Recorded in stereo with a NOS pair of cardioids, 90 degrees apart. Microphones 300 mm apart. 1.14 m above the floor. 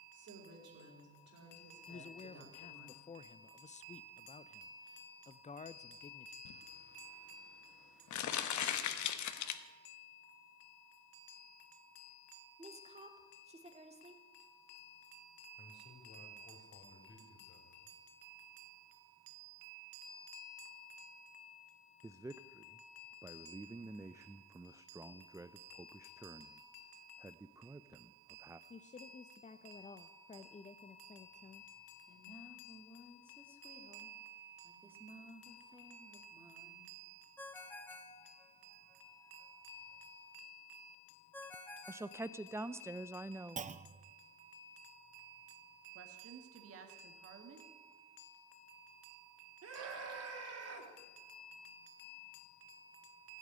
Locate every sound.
0.1 s a woman speaking: 65° right, 5 m
1.9 s a man speaking: 25° left, 0.6 m
6.5 s crumpling: 70° left, 1.3 m
12.6 s a woman speaking: 20° right, 2 m
15.6 s a man speaking: 35° left, 4 m
22.0 s a man speaking: 10° right, 0.5 m
28.7 s a woman speaking: 25° left, 0.7 m
32.1 s a woman speaking: 5° right, 2.5 m
37.4 s a ringtone: 5° left, 1.9 m
41.9 s a woman speaking: 10° right, 0.7 m
43.6 s a clunk: 25° right, 0.7 m
46.0 s a woman speaking: 50° right, 2.5 m
49.6 s a scream: 55° right, 4.5 m